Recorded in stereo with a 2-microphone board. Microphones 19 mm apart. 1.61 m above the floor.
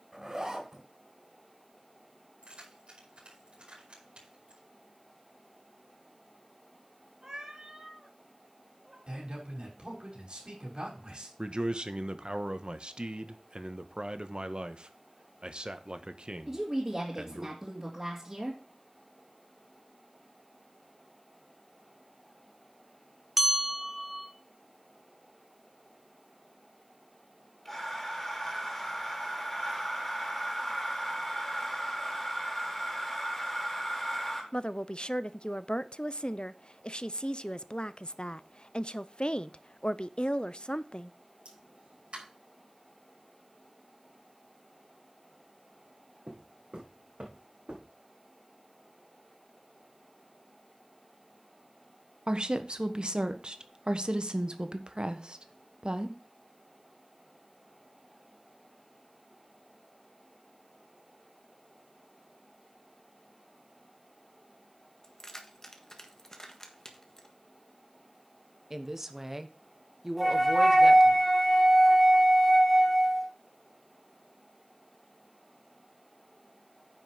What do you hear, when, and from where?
0.1 s a zipper: 25° right (ahead or behind), 3 m
2.4 s keys jangling: 75° right (ahead or behind), 5 m
7.2 s a cat meowing: 35° right (ahead or behind), 1.8 m
9.1 s a man speaking: 60° right (ahead or behind), 5.5 m
11.4 s a man speaking: 50° right (ahead or behind), 1.0 m
16.5 s a woman speaking: 25° right (ahead or behind), 2 m
23.4 s a bell: 10° right (ahead or behind), 1.4 m
27.6 s breathing: 10° left (ahead or behind), 3 m
34.5 s a woman speaking: 60° left (ahead or behind), 0.5 m
41.5 s a pop: 80° right, 4.5 m
46.3 s footsteps: 70° right (ahead or behind), 4.5 m; by 47.8 s 65° right (ahead or behind), 4.5 m
52.3 s a woman speaking: 50° right (ahead or behind), 1.1 m
65.0 s keys jangling: 25° left (ahead or behind), 1.5 m
68.7 s a woman speaking: 15° right (ahead or behind), 1.2 m
70.2 s a flute: 5° left (ahead or behind), 1.7 m